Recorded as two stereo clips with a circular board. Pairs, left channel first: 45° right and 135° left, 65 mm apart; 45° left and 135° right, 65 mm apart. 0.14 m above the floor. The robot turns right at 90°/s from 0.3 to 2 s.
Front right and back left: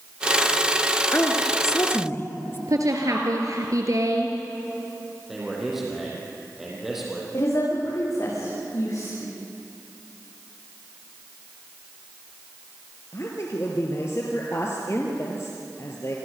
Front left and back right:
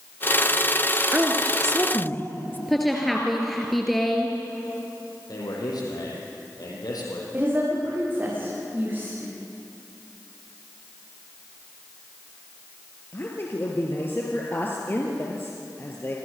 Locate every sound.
1.1 s a woman speaking: 85° right, 2.5 m; by 2.6 s 5° right, 2.5 m
2.7 s a woman speaking: 135° left, 2.5 m
5.3 s a man speaking: 50° left, 6.5 m
7.3 s a woman speaking: 75° right, 7 m
13.1 s a woman speaking: 5° right, 3 m